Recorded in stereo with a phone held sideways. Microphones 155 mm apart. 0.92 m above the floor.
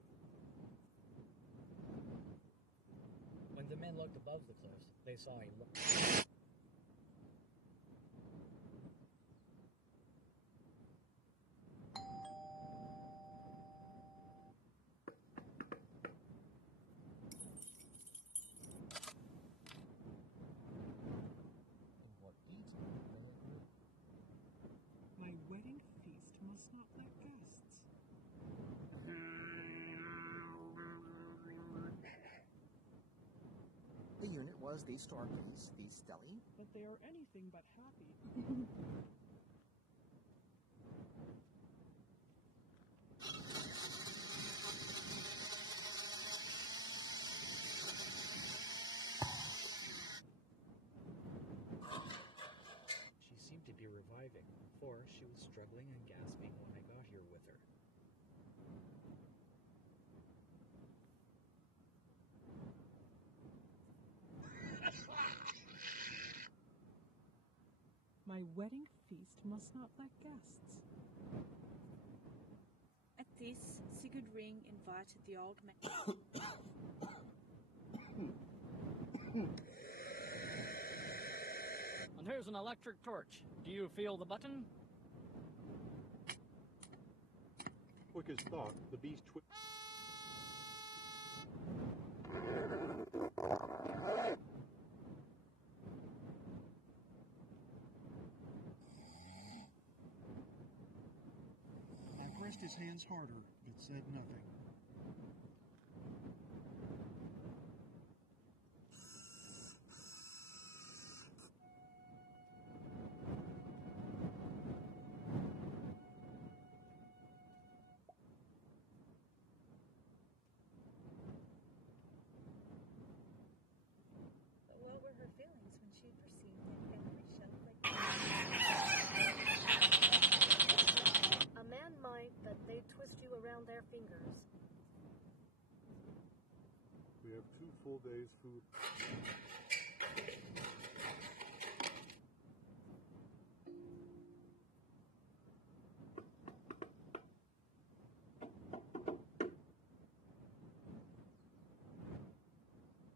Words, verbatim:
When the men looked above the cliffs, they saw a look. My wedding feast must not lack guests. The unit was the Starpiece, the Stelly. But they are anything but happy. She seemed to be reviving, for she was struggling and gasping when I got here with her. My wedding feast must not lack guests. At this, Sigurd Ring invited the old man. And here's an electric torch. Do you feel the button? Quick as thought, the beast twi- pressed his hands harder, but said nothing. But what were her feelings when she perceived that every shelf like a man might, but they twist you around their fingers. We have two full days' food.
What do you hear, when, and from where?
3.5 s a man speaking: 75° right (ahead or behind)
5.8 s dripping: 65° right (ahead or behind)
11.9 s a doorbell: centre (ahead or behind)
15.1 s knocking: 70° left (ahead or behind)
17.3 s keys jangling: 50° left (ahead or behind)
18.9 s cutlery clinking: 5° left (ahead or behind)
22.0 s a man speaking: 30° right (ahead or behind)
25.2 s a woman speaking: 55° right (ahead or behind)
28.9 s singing: 25° right (ahead or behind)
32.0 s a dog barking: 85° left
34.2 s a man speaking: 25° right (ahead or behind)
36.6 s a woman speaking: 50° left (ahead or behind)
38.2 s a giggle: 10° left (ahead or behind)
43.2 s a blender: 25° right (ahead or behind)
49.2 s a thud: 15° right (ahead or behind)
51.8 s scissors: 35° left (ahead or behind)
53.2 s a man speaking: 75° left (ahead or behind)
64.4 s a cough: 70° right (ahead or behind)
68.3 s a woman speaking: 40° right (ahead or behind)
73.2 s a woman speaking: 80° right
75.8 s a cough: 35° left (ahead or behind)
79.6 s a hair dryer: 75° left (ahead or behind)
82.2 s a man speaking: centre (ahead or behind)
86.3 s chopping: 85° right
88.1 s a man speaking: centre (ahead or behind)
89.5 s a trumpet: 25° right (ahead or behind)
92.2 s a zipper: 20° left (ahead or behind)
98.8 s snoring: 60° left (ahead or behind)
102.2 s a man speaking: 70° right (ahead or behind)
108.9 s a camera shutter: 15° left (ahead or behind)
111.6 s a flute: 90° right
118.1 s a pop: 15° right (ahead or behind)
124.7 s a woman speaking: 80° right
127.8 s a bird: 10° right (ahead or behind)
131.6 s a woman speaking: 15° right (ahead or behind)
137.2 s a man speaking: 15° left (ahead or behind)
138.7 s scissors: 65° right (ahead or behind)
143.7 s a ringtone: 85° right
146.2 s knocking: 50° left (ahead or behind)